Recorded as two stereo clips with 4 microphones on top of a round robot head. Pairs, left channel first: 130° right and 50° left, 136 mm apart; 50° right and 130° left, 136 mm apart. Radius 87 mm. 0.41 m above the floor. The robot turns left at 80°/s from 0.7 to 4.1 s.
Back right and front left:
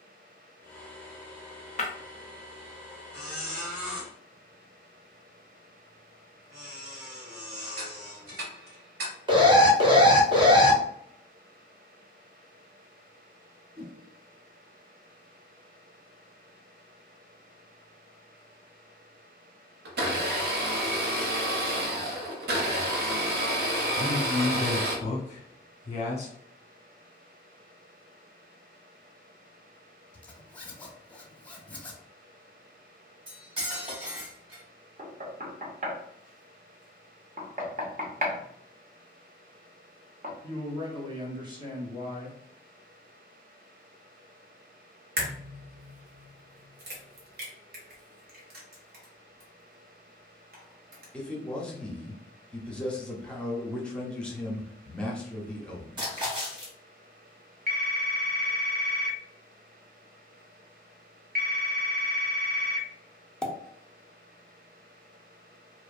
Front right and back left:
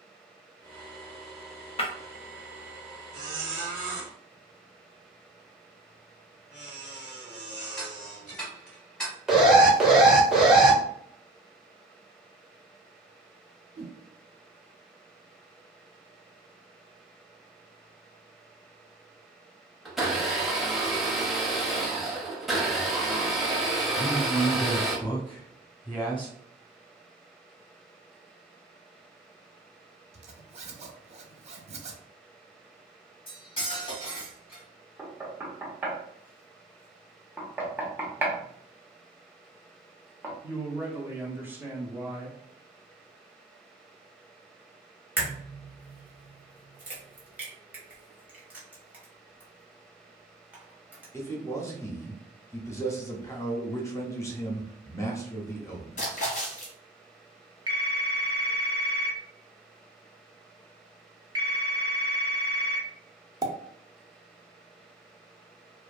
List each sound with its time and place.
1.8 s breaking glass: 95° right, 0.8 m; by 1.9 s 105° right, 0.8 m
3.1 s a squeak: 125° left, 1.7 m; by 8.8 s 50° left, 1.7 m
7.8 s ticking: 35° left, 0.8 m
9.3 s an alarm: 45° left, 0.8 m
13.8 s a whoosh: 55° left, 1.7 m
19.9 s a blender: 40° left, 0.6 m
24.0 s a man speaking: 120° right, 1.0 m
30.1 s a zipper: 150° left, 0.7 m
33.3 s cutlery clinking: straight ahead, 1.3 m
35.0 s knocking: 55° left, 0.7 m
40.4 s a man speaking: 65° left, 1.0 m
45.2 s a crack: 50° left, 0.9 m
51.1 s a man speaking: 60° right, 0.8 m
56.0 s a splash: 10° right, 1.1 m
57.7 s a phone ringing: 70° left, 0.7 m
63.4 s a pop: 155° left, 0.6 m